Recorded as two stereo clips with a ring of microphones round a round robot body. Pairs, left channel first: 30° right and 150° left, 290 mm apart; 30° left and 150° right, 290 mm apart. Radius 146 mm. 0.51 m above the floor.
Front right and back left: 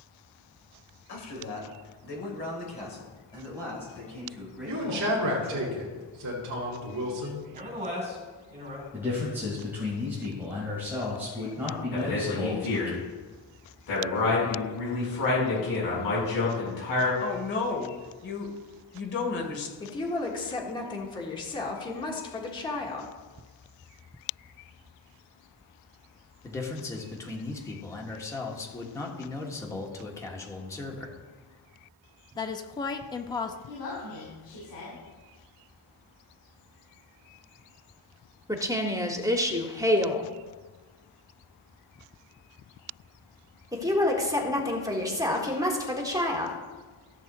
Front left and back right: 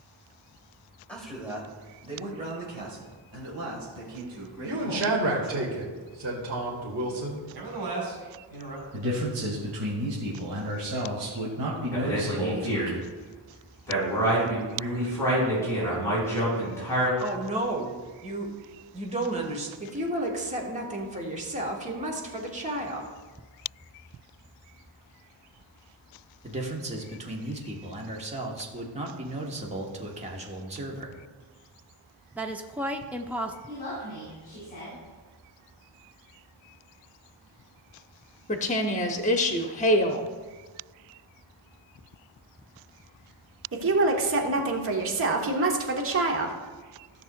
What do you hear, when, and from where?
1.1 s a man speaking: 55° right, 3 m; by 5.7 s 130° right, 5.5 m
4.7 s a man speaking: 175° left, 2 m
7.5 s a man speaking: 140° right, 4.5 m
8.9 s a man speaking: 125° right, 2.5 m
11.9 s a man speaking: 50° right, 5.5 m
17.2 s a woman speaking: 80° right, 1.8 m
19.8 s a woman speaking: 95° right, 1.6 m
26.4 s a man speaking: 100° right, 1.4 m
32.4 s a woman speaking: 75° right, 0.7 m
33.7 s a woman speaking: 30° right, 4.5 m
38.5 s a woman speaking: 75° left, 0.8 m
43.7 s a woman speaking: 135° right, 1.5 m